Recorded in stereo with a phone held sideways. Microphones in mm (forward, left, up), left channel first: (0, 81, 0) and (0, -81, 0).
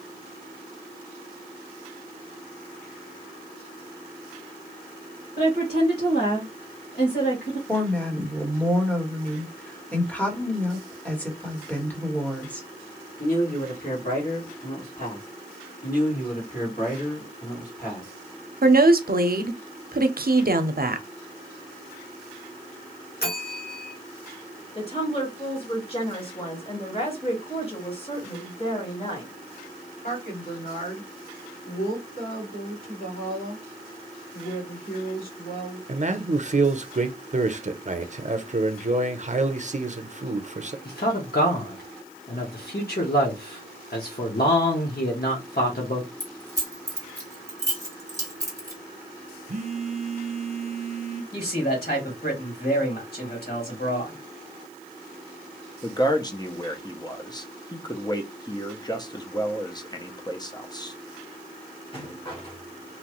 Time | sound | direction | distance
5.4 | a woman speaking | 80° left | 1.6 m
7.7 | a woman speaking | 10° left (ahead or behind) | 1.2 m
13.2 | a man speaking | 60° left (ahead or behind) | 1.8 m
15.8 | a man speaking | 55° left (ahead or behind) | 1.7 m
18.6 | a woman speaking | 65° right (ahead or behind) | 0.6 m
23.2 | a bell | 70° left (ahead or behind) | 1.3 m
24.8 | a woman speaking | 40° left (ahead or behind) | 1.6 m
30.0 | a woman speaking | 65° left (ahead or behind) | 2 m
35.9 | a man speaking | 50° right (ahead or behind) | 0.5 m
40.9 | a man speaking | 75° left (ahead or behind) | 0.7 m
46.2 | keys jangling | 20° right (ahead or behind) | 1.1 m
49.5 | a phone buzzing | 45° right (ahead or behind) | 0.7 m
51.3 | a man speaking | 85° left | 1.9 m
55.8 | a man speaking | 25° left (ahead or behind) | 0.6 m
61.9 | a rattle | 35° left (ahead or behind) | 1.4 m